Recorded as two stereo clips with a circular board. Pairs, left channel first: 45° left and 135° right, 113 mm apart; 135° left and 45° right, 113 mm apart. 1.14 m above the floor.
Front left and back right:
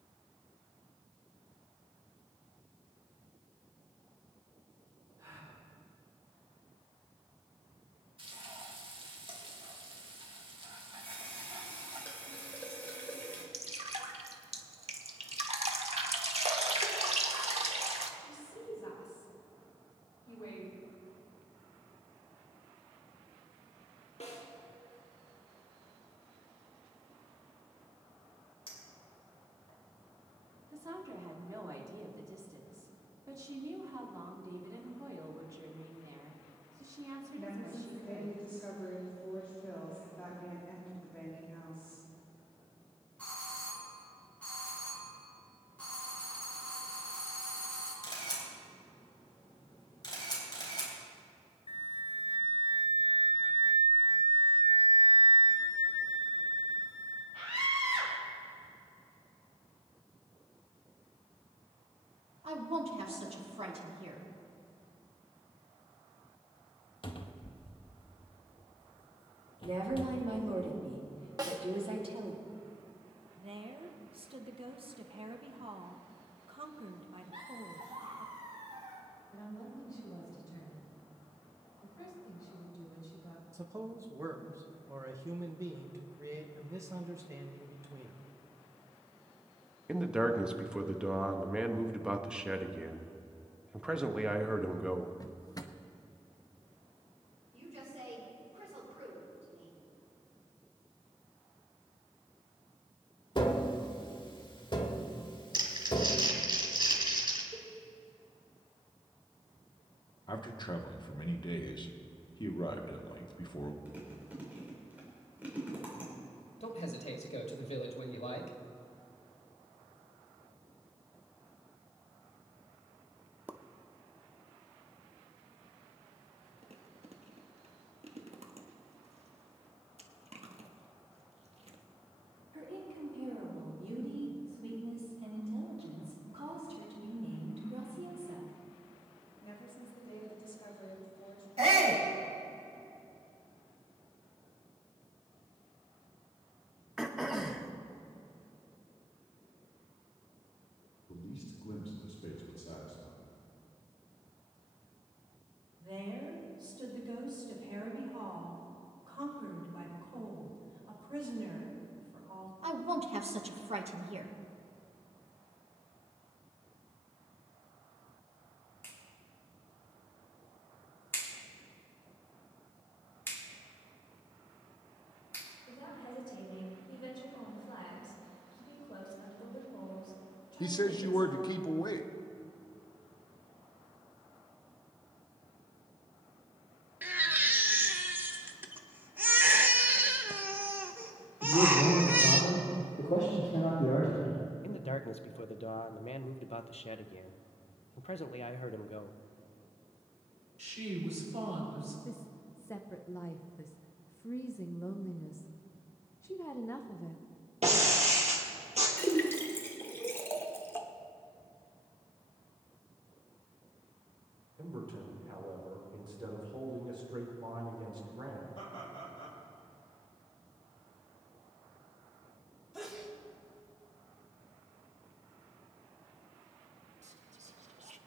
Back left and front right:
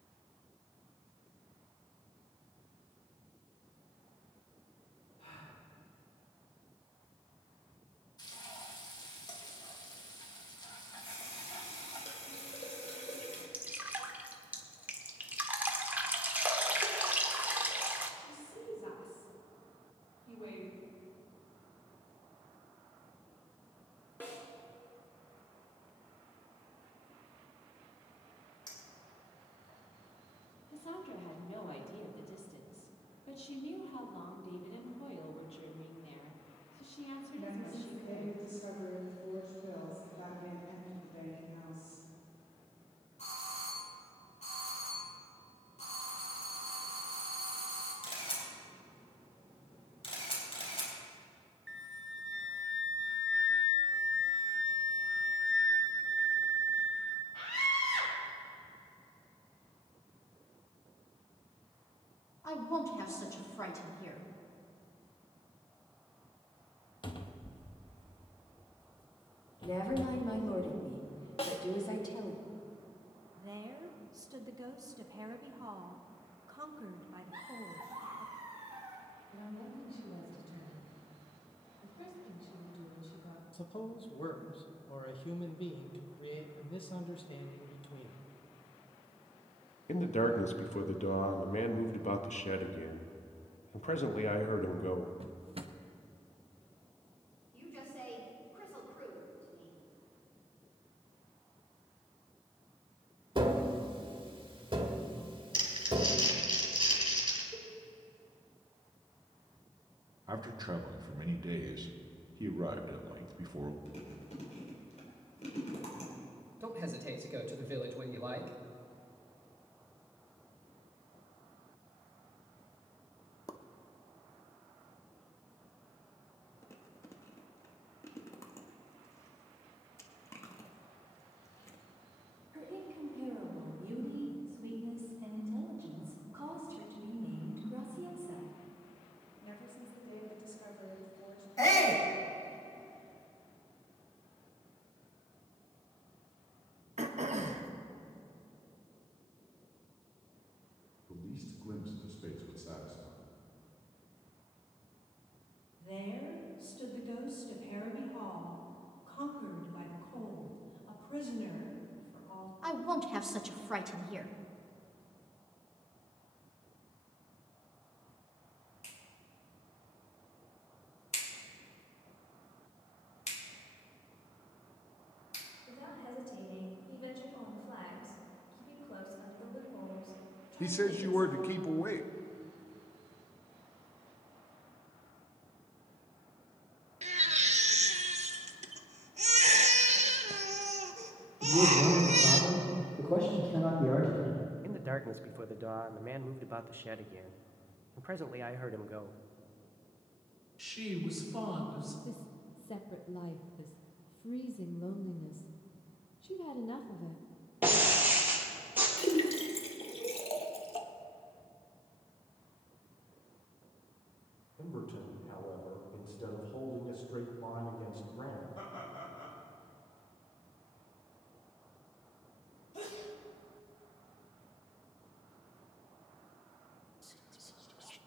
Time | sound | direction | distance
5.2 | a gasp | 165° left | 6 m
8.2 | frying | 175° right | 1.9 m
11.0 | a running tap | 120° left | 3 m
13.5 | dripping | 120° right | 1.3 m
18.2 | a woman speaking | 105° left | 5.5 m
24.2 | a snare drum | 60° left | 4.5 m
28.7 | a clink | 85° left | 3.5 m
30.7 | a woman speaking | 165° left | 2 m
37.4 | a woman speaking | 120° left | 3 m
43.2 | a doorbell | 125° left | 6 m
48.0 | a camera shutter | 95° left | 4 m
51.7 | a flute | 40° left | 2.5 m
57.3 | a scream | 165° right | 5 m
62.4 | a woman speaking | 160° right | 3 m
67.0 | a cupboard door | 85° left | 1.0 m
69.6 | a woman speaking | 170° right | 2.5 m
71.4 | a snare drum | 170° left | 1.4 m
73.4 | a woman speaking | 100° right | 1.3 m
77.3 | laughter | 100° right | 3 m
79.3 | a woman speaking | 105° left | 5 m
83.5 | a man speaking | 165° left | 1.2 m
89.9 | a man speaking | 140° left | 1.0 m
95.2 | a drawer | 10° right | 0.7 m
97.5 | a woman speaking | 150° right | 5.5 m
103.3 | tapping | straight ahead | 1.4 m
105.5 | crumpling | 90° right | 3.5 m
107.5 | a cowbell | 105° right | 2 m
110.3 | a man speaking | 5° left | 1.3 m
113.8 | chewing | 150° left | 3.5 m
116.6 | a man speaking | 25° left | 1.8 m
123.5 | a pop | 160° left | 0.7 m
126.6 | chewing | 160° right | 1.2 m
132.5 | a woman speaking | 115° right | 3.5 m
139.4 | a woman speaking | 90° left | 2.5 m
141.6 | a shout | 165° right | 5.5 m
147.0 | throat clearing | 50° right | 1.2 m
151.1 | a man speaking | 55° left | 2.5 m
155.8 | a woman speaking | 175° left | 4.5 m
162.6 | a woman speaking | 130° right | 1.4 m
168.8 | a clap | 115° left | 2.5 m
175.7 | a woman speaking | 95° left | 5 m
180.6 | a man speaking | 75° left | 0.8 m
187.0 | a baby crying | 60° right | 0.8 m
191.4 | a man speaking | 55° left | 3 m
194.6 | a man speaking | 25° left | 0.7 m
200.6 | a woman speaking | 135° right | 4 m
202.1 | a woman speaking | 110° left | 0.7 m
207.6 | breaking glass | 120° right | 3.5 m
209.0 | a splash | 115° left | 1.2 m
214.6 | a man speaking | straight behind | 3.5 m
218.6 | laughter | 90° left | 6 m
222.7 | a sneeze | 140° left | 3 m
227.0 | whispering | 135° right | 1.0 m